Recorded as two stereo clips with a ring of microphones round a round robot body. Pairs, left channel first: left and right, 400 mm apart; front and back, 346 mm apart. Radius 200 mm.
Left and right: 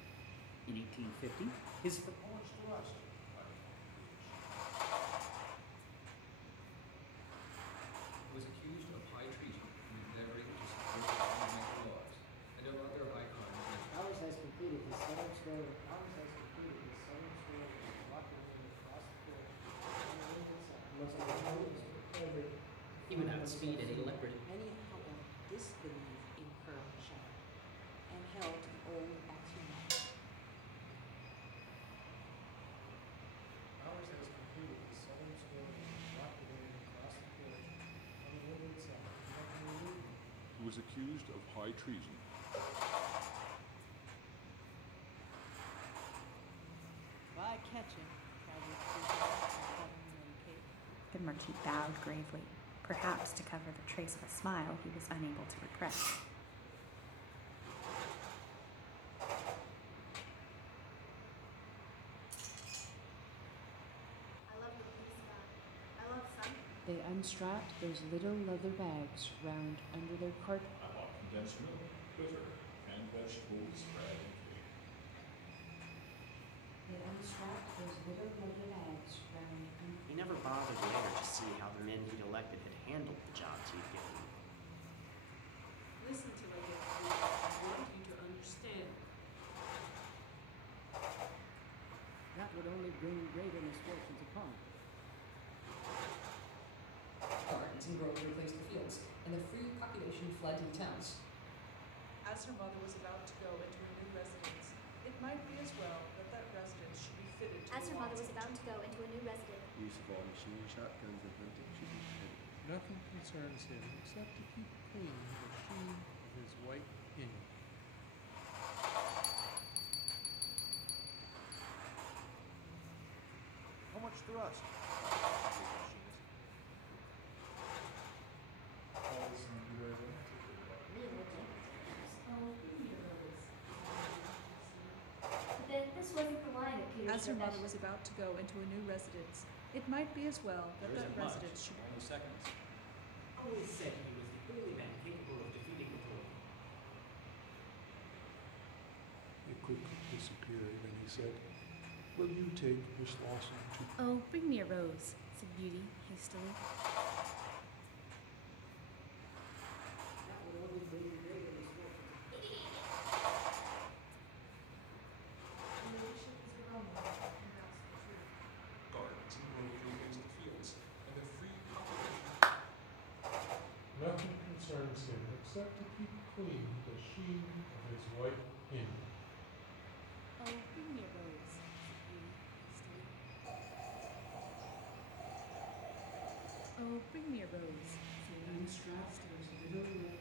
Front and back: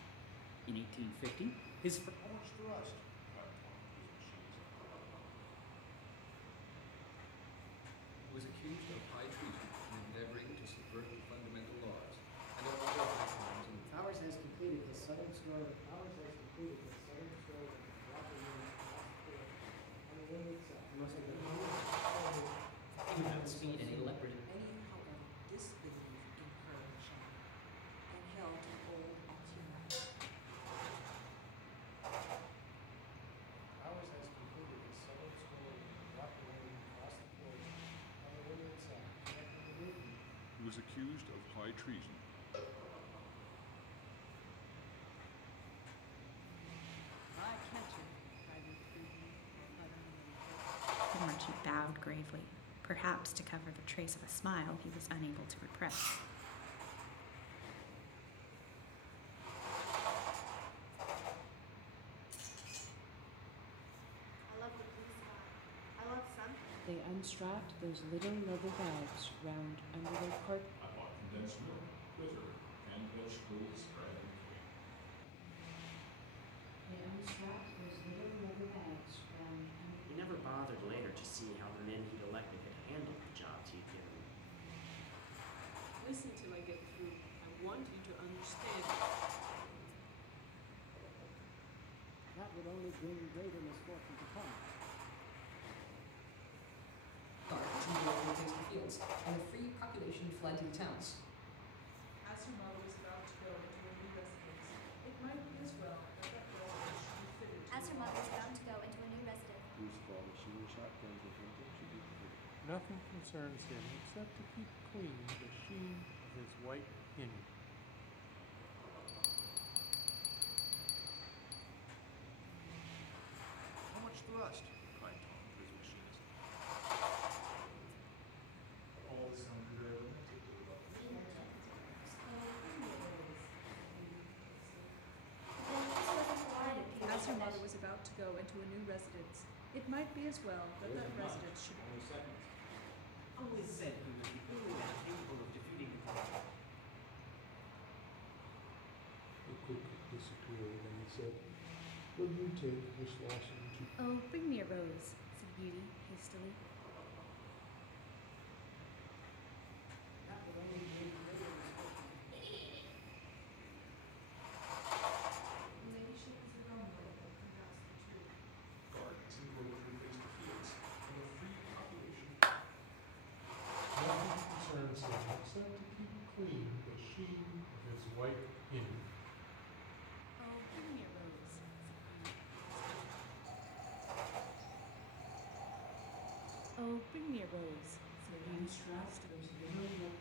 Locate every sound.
0.7 s a man speaking: 35° left, 0.8 m
2.2 s a man speaking: 70° left, 4 m
8.3 s a man speaking: 40° left, 3 m
13.9 s a man speaking: 160° left, 1.7 m
15.8 s a man speaking: 80° right, 1.9 m
20.9 s a man speaking: 25° left, 2.5 m
23.1 s a man speaking: 30° right, 2 m
24.4 s a woman speaking: 175° right, 1.8 m
29.9 s dishes clattering: 75° right, 2 m
33.8 s a man speaking: 30° right, 2.5 m
40.6 s a man speaking: 20° right, 0.6 m
42.5 s a cowbell: 10° left, 2.5 m
47.4 s a woman speaking: 25° right, 0.8 m
51.1 s a woman speaking: 10° left, 0.8 m
55.9 s chewing: 175° right, 7 m
62.3 s a clink: 35° right, 6 m
64.5 s a woman speaking: 145° left, 2.5 m
66.9 s a woman speaking: 145° right, 0.6 m
70.8 s a man speaking: 125° right, 8.5 m
76.9 s a woman speaking: 125° right, 4 m
80.1 s a man speaking: 130° right, 1.5 m
86.0 s a woman speaking: 145° left, 1.9 m
92.3 s a man speaking: 65° right, 0.6 m
97.5 s a man speaking: 15° left, 4 m
102.2 s a woman speaking: 65° right, 2.5 m
107.7 s a woman speaking: straight behind, 1.8 m
109.8 s a man speaking: 120° right, 0.9 m
112.6 s a man speaking: 75° left, 0.6 m
119.1 s a bell: 20° left, 0.8 m
123.9 s a man speaking: 170° right, 0.9 m
129.1 s a man speaking: 170° right, 6 m
130.9 s a woman speaking: 175° right, 8.5 m
132.2 s a woman speaking: 130° right, 5.5 m
135.6 s a woman speaking: straight behind, 6 m
137.1 s a woman speaking: 140° right, 0.8 m
140.8 s a man speaking: 75° right, 1.4 m
143.2 s a man speaking: 30° right, 7 m
149.5 s a man speaking: 75° right, 1.4 m
154.0 s a woman speaking: 50° right, 0.6 m
160.2 s a man speaking: 25° right, 7.5 m
162.3 s a giggle: 155° right, 9 m
165.8 s a woman speaking: 145° right, 8.5 m
168.9 s a man speaking: 125° right, 3 m
172.4 s a clap: 160° right, 0.5 m
173.9 s a man speaking: 165° left, 2.5 m
180.4 s a woman speaking: 20° right, 1.0 m
183.4 s boiling: 175° right, 7.5 m
186.8 s a woman speaking: 130° left, 0.7 m
188.3 s a woman speaking: 20° right, 7.5 m